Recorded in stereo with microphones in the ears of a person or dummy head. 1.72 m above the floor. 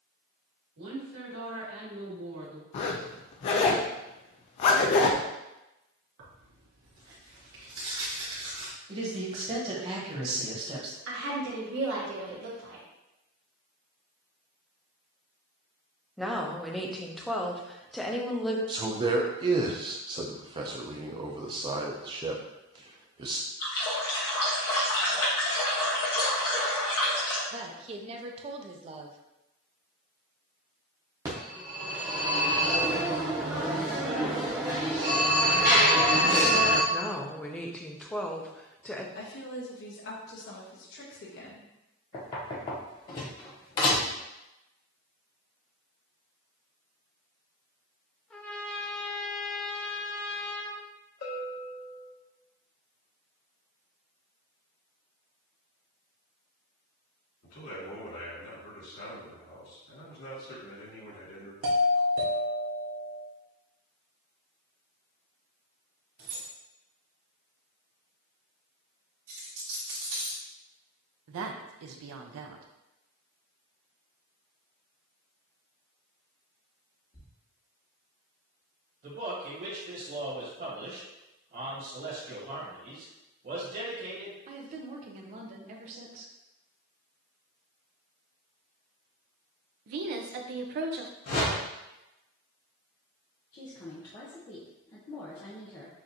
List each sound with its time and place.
0.8 s a woman speaking: 85° right, 2 m
2.7 s a zipper: 50° left (ahead or behind), 0.5 m
6.2 s tearing paper: 60° right (ahead or behind), 1.6 m
8.9 s a man speaking: 30° right (ahead or behind), 1.4 m
11.1 s a woman speaking: 80° right, 1.7 m
16.2 s a woman speaking: centre (ahead or behind), 0.7 m
18.7 s a man speaking: 15° right (ahead or behind), 0.5 m
23.6 s a running tap: 30° left (ahead or behind), 1.1 m
27.5 s a woman speaking: 35° right (ahead or behind), 0.6 m
31.2 s a phone ringing: 10° right (ahead or behind), 0.8 m
36.9 s a woman speaking: 15° left (ahead or behind), 0.6 m
39.1 s a woman speaking: 70° left (ahead or behind), 1.3 m
42.1 s knocking: 30° left (ahead or behind), 0.6 m
48.3 s a trumpet: 15° left (ahead or behind), 0.5 m
51.2 s a bell: 60° left (ahead or behind), 0.9 m
57.4 s a man speaking: 65° left (ahead or behind), 2.5 m
61.6 s a doorbell: 60° right (ahead or behind), 1.5 m
66.2 s keys jangling: 45° right (ahead or behind), 0.8 m
69.3 s a dropped coin: 55° right (ahead or behind), 2 m
71.3 s a woman speaking: 75° right (ahead or behind), 0.6 m
77.1 s a thud: 55° left (ahead or behind), 1.7 m
79.0 s a man speaking: 50° right (ahead or behind), 1.7 m
84.5 s a woman speaking: 40° right (ahead or behind), 0.7 m
89.9 s a woman speaking: 40° right (ahead or behind), 0.5 m
91.3 s a whoosh: 70° left (ahead or behind), 1.3 m
93.5 s a woman speaking: 25° left (ahead or behind), 0.7 m